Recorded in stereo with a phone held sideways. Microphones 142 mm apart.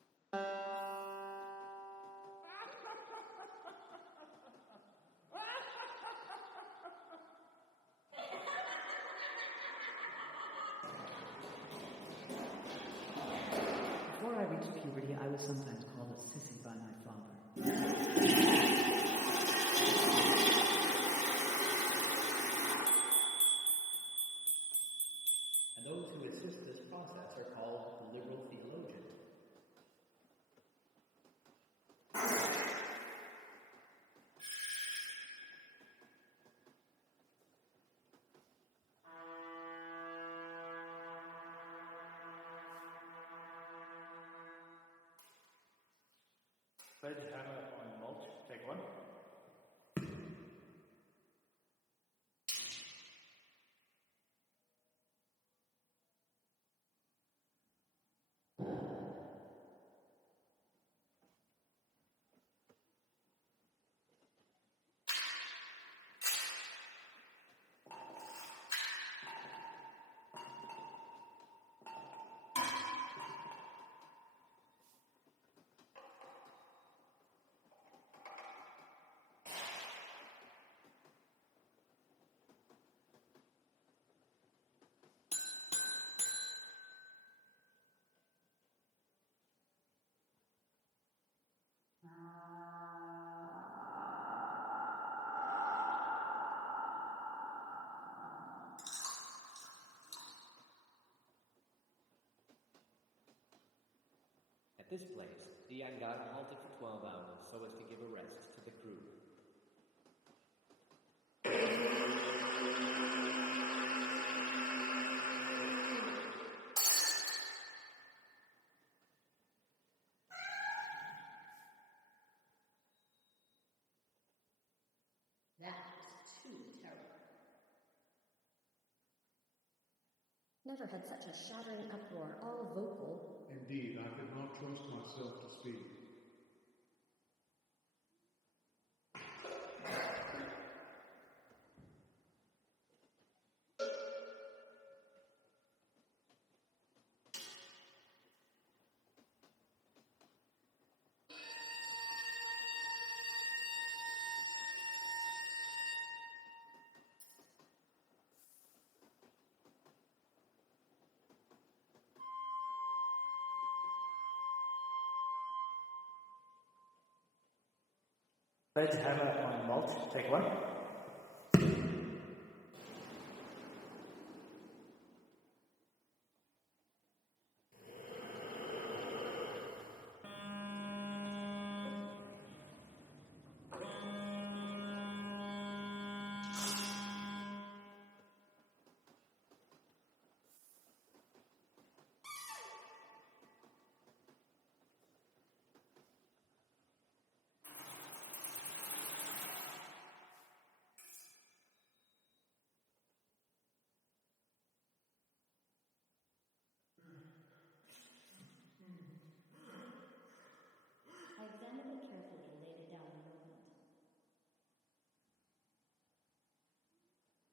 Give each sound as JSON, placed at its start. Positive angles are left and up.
{"t": 0.3, "sound": "a guitar", "side_deg": -10, "distance_m": 0.7}
{"t": 2.4, "sound": "laughter", "side_deg": 10, "distance_m": 0.7}
{"t": 8.1, "sound": "laughter", "side_deg": -40, "distance_m": 0.7}
{"t": 10.8, "sound": "running footsteps", "side_deg": -20, "distance_m": 1.6}
{"t": 14.1, "sound": "a man speaking", "side_deg": -5, "distance_m": 0.6}
{"t": 17.6, "sound": "a toilet flushing", "side_deg": -60, "distance_m": 1.3}
{"t": 22.9, "sound": "a bell", "side_deg": -50, "distance_m": 0.7}
{"t": 25.8, "sound": "a man speaking", "side_deg": -70, "distance_m": 0.7}
{"t": 32.1, "sound": "a gunshot", "side_deg": -40, "distance_m": 2.5}
{"t": 34.4, "sound": "a doorbell", "side_deg": 40, "distance_m": 2.5}
{"t": 39.0, "sound": "a trumpet", "side_deg": -65, "distance_m": 2.0}
{"t": 45.2, "sound": "a splash", "side_deg": -30, "distance_m": 2.0}
{"t": 47.0, "sound": "hammering", "side_deg": 10, "distance_m": 0.7}
{"t": 52.5, "sound": "frying", "side_deg": -65, "distance_m": 1.9}
{"t": 58.6, "sound": "an explosion", "side_deg": -30, "distance_m": 0.7}
{"t": 65.1, "sound": "a camera shutter", "side_deg": 35, "distance_m": 2.5}
{"t": 67.9, "sound": "knocking", "side_deg": 15, "distance_m": 0.9}
{"t": 72.5, "sound": "dishes clattering", "side_deg": 50, "distance_m": 2.0}
{"t": 76.0, "sound": "a running tap", "side_deg": 65, "distance_m": 1.4}
{"t": 79.5, "sound": "a gunshot", "side_deg": -60, "distance_m": 1.9}
{"t": 85.3, "sound": "a buzzer", "side_deg": 50, "distance_m": 0.6}
{"t": 92.0, "sound": "frying", "side_deg": -20, "distance_m": 1.0}
{"t": 98.8, "sound": "chewing", "side_deg": 55, "distance_m": 1.5}
{"t": 104.8, "sound": "a man speaking", "side_deg": -50, "distance_m": 0.6}
{"t": 111.4, "sound": "a blender", "side_deg": 65, "distance_m": 0.7}
{"t": 116.8, "sound": "breaking glass", "side_deg": -25, "distance_m": 2.5}
{"t": 120.3, "sound": "a cat meowing", "side_deg": -20, "distance_m": 1.0}
{"t": 125.6, "sound": "a woman speaking", "side_deg": -85, "distance_m": 1.0}
{"t": 130.7, "sound": "a woman speaking", "side_deg": -25, "distance_m": 0.6}
{"t": 133.5, "sound": "a man speaking", "side_deg": 75, "distance_m": 0.6}
{"t": 139.1, "sound": "a sneeze", "side_deg": 30, "distance_m": 1.8}
{"t": 143.8, "sound": "a cowbell", "side_deg": 0, "distance_m": 2.5}
{"t": 147.3, "sound": "a snare drum", "side_deg": 65, "distance_m": 1.1}
{"t": 151.3, "sound": "a violin", "side_deg": -35, "distance_m": 0.6}
{"t": 157.2, "sound": "scissors", "side_deg": 30, "distance_m": 1.5}
{"t": 162.2, "sound": "a flute", "side_deg": -85, "distance_m": 1.0}
{"t": 168.8, "sound": "hammering", "side_deg": 20, "distance_m": 0.6}
{"t": 172.7, "sound": "an explosion", "side_deg": -40, "distance_m": 2.0}
{"t": 177.7, "sound": "breathing", "side_deg": 75, "distance_m": 0.6}
{"t": 180.2, "sound": "a phone buzzing", "side_deg": -15, "distance_m": 0.9}
{"t": 186.4, "sound": "a dropped coin", "side_deg": 5, "distance_m": 3.0}
{"t": 192.2, "sound": "a cupboard door", "side_deg": 0, "distance_m": 1.0}
{"t": 197.6, "sound": "keys jangling", "side_deg": -15, "distance_m": 2.0}
{"t": 201.0, "sound": "cutlery clinking", "side_deg": 15, "distance_m": 2.5}
{"t": 207.0, "sound": "crying", "side_deg": -55, "distance_m": 1.6}
{"t": 211.4, "sound": "a woman speaking", "side_deg": -50, "distance_m": 1.1}